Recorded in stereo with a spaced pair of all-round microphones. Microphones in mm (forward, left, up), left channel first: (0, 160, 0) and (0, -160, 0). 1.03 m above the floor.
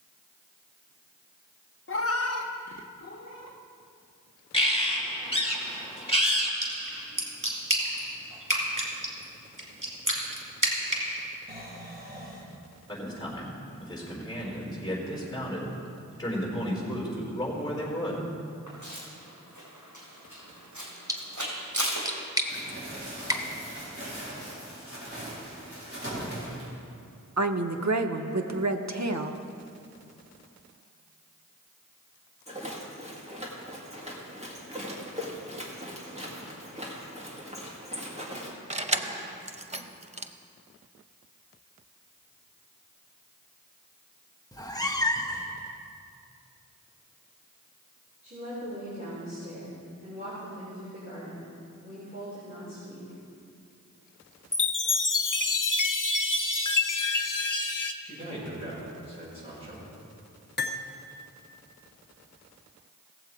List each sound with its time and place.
1.9 s a cat meowing: 40° left (ahead or behind), 0.5 m; by 3.6 s 55° left (ahead or behind), 1.4 m
4.5 s a bird: 15° left (ahead or behind), 1.5 m
6.6 s a splash: 75° right (ahead or behind), 2.5 m
11.5 s snoring: 30° right (ahead or behind), 2.5 m
12.9 s a man speaking: 15° left (ahead or behind), 4 m
18.7 s footsteps: 65° right (ahead or behind), 5 m
21.1 s a splash: 10° right (ahead or behind), 1.0 m
22.5 s crumpling: 40° right (ahead or behind), 4.5 m
27.4 s a woman speaking: 55° right (ahead or behind), 0.7 m
32.5 s a rattle: 20° right (ahead or behind), 1.8 m
38.7 s keys jangling: 20° right (ahead or behind), 0.5 m
44.5 s a cat meowing: 10° left (ahead or behind), 0.7 m
48.2 s a woman speaking: 25° right (ahead or behind), 3.5 m
54.5 s a chime: 70° left (ahead or behind), 0.6 m
58.0 s a man speaking: 20° right (ahead or behind), 5.5 m
60.6 s cutlery clinking: 35° left (ahead or behind), 0.9 m